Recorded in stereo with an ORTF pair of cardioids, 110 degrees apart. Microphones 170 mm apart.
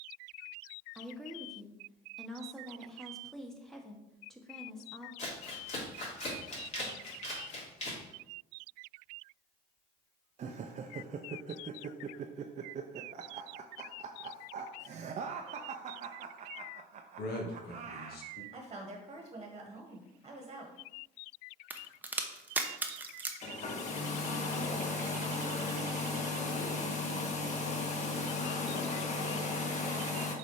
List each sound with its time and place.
0.9 s a woman speaking: straight ahead, 1.4 m
5.2 s crumpling: 40° left, 3.5 m
10.4 s laughter: 40° right, 0.6 m
17.2 s a man speaking: 60° left, 1.9 m
18.5 s a woman speaking: 25° right, 1.5 m
21.7 s a crack: 10° right, 0.8 m
23.4 s a hair dryer: 40° left, 1.4 m